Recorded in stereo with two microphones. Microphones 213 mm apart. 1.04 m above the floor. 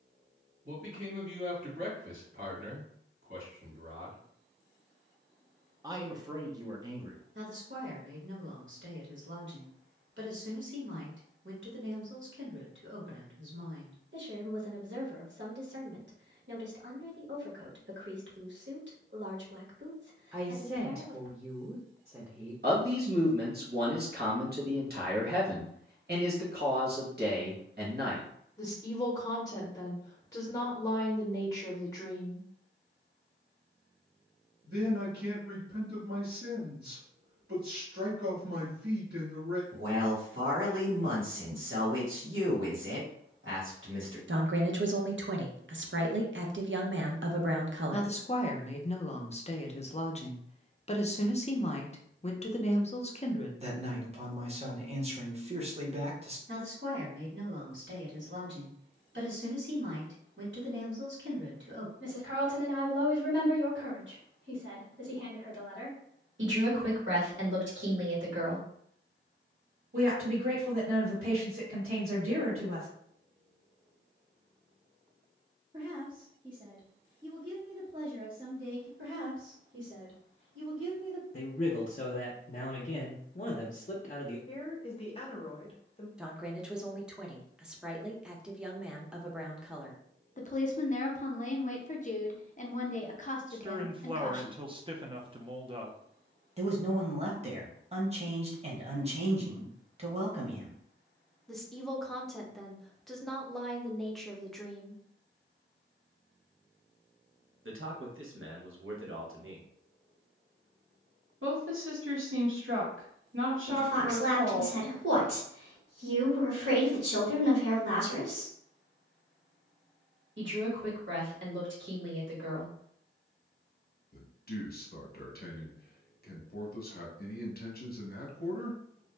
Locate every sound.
0.7 s a man speaking: 60° right (ahead or behind), 1.6 m
5.8 s a man speaking: 20° right (ahead or behind), 0.6 m
7.3 s a woman speaking: 65° right (ahead or behind), 1.2 m
14.1 s a woman speaking: 60° right (ahead or behind), 1.1 m
20.3 s a woman speaking: 15° right (ahead or behind), 0.7 m
22.6 s a man speaking: 50° right (ahead or behind), 1.1 m
28.6 s a woman speaking: 15° left (ahead or behind), 0.9 m
34.6 s a man speaking: 55° right (ahead or behind), 1.2 m
39.7 s a man speaking: 65° right (ahead or behind), 1.5 m
44.3 s a woman speaking: 65° right (ahead or behind), 0.6 m
47.9 s a woman speaking: 30° left (ahead or behind), 0.5 m
53.6 s a man speaking: 30° right (ahead or behind), 0.8 m
56.5 s a woman speaking: 55° right (ahead or behind), 1.4 m
62.0 s a woman speaking: 60° right (ahead or behind), 1.4 m
66.4 s a woman speaking: 65° right (ahead or behind), 1.5 m
69.9 s a woman speaking: 75° right (ahead or behind), 1.4 m
75.7 s a woman speaking: 20° right (ahead or behind), 0.8 m
79.0 s a woman speaking: 60° right (ahead or behind), 1.4 m
81.3 s a man speaking: 40° left (ahead or behind), 0.5 m
84.5 s a woman speaking: 25° left (ahead or behind), 0.8 m
86.2 s a woman speaking: 5° right (ahead or behind), 0.6 m
90.4 s a woman speaking: 35° left (ahead or behind), 0.5 m
93.5 s a man speaking: 25° right (ahead or behind), 0.5 m
96.6 s a man speaking: 30° right (ahead or behind), 1.0 m
101.5 s a woman speaking: centre (ahead or behind), 0.7 m
107.7 s a man speaking: 70° right (ahead or behind), 0.8 m
111.4 s a woman speaking: 70° right (ahead or behind), 1.2 m
113.7 s a woman speaking: 60° right (ahead or behind), 1.3 m
120.4 s a woman speaking: 65° right (ahead or behind), 1.5 m
124.1 s a man speaking: 45° left (ahead or behind), 0.8 m